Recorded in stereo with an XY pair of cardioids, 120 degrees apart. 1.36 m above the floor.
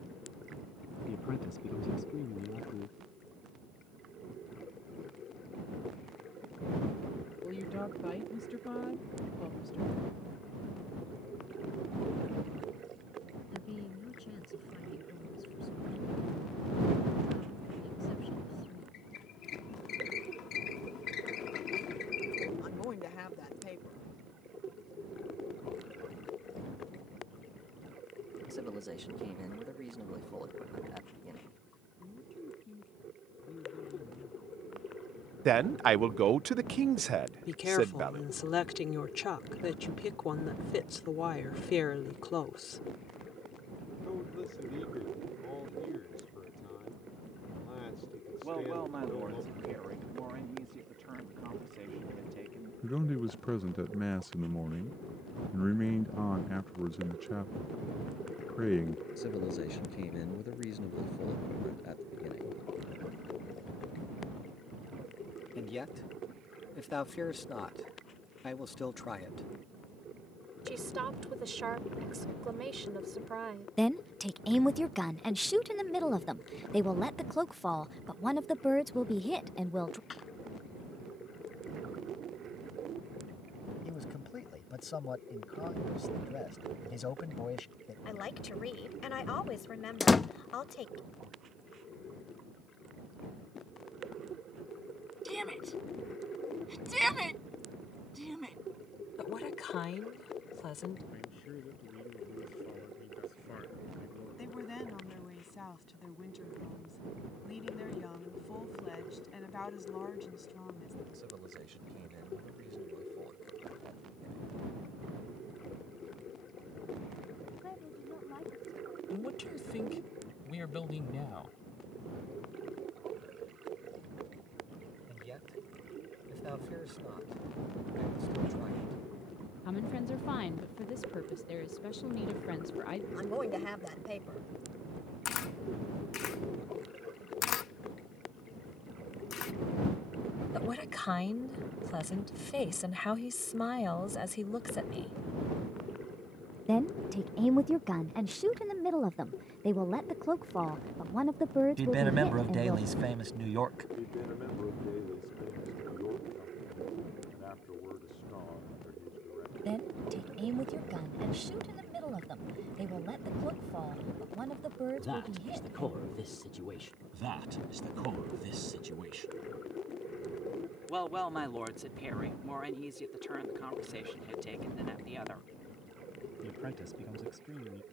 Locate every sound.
1.1 s a man speaking: 55° left
7.4 s a woman speaking: 25° left
13.5 s a woman speaking: 45° left
18.9 s a squeak: 65° left
22.6 s a woman speaking: 65° left
28.5 s a man speaking: 10° right
32.0 s a man speaking: 30° left
35.5 s a man speaking: 50° right
37.5 s a woman speaking: 55° left
44.0 s a man speaking: 35° left
48.4 s a woman speaking: 35° right
52.8 s a man speaking: 5° left
59.2 s a man speaking: 65° left
65.5 s a man speaking: 30° left
70.7 s a woman speaking: 35° right
73.8 s a woman speaking: 5° left
80.1 s a clap: 35° left
83.8 s a man speaking: 45° left
88.0 s a woman speaking: 55° left
90.0 s a door slam: 25° left
95.2 s a shout: 5° right
99.2 s a woman speaking: 60° left
101.1 s a man speaking: 65° left
104.4 s a woman speaking: 30° left
111.1 s a man speaking: 60° right
117.6 s a woman speaking: 40° left
119.1 s a man speaking: 35° left
125.1 s a man speaking: 25° right
129.7 s a woman speaking: 60° left
133.1 s a woman speaking: 5° left
135.2 s a camera shutter: 65° left
140.5 s a woman speaking: 25° left
146.7 s a woman speaking: 5° left
151.8 s a man speaking: 40° right
153.9 s a man speaking: 50° left
159.7 s a woman speaking: 40° right
165.0 s a man speaking: 30° left
167.1 s a man speaking: 60° right
170.9 s a woman speaking: straight ahead
176.4 s a man speaking: 5° right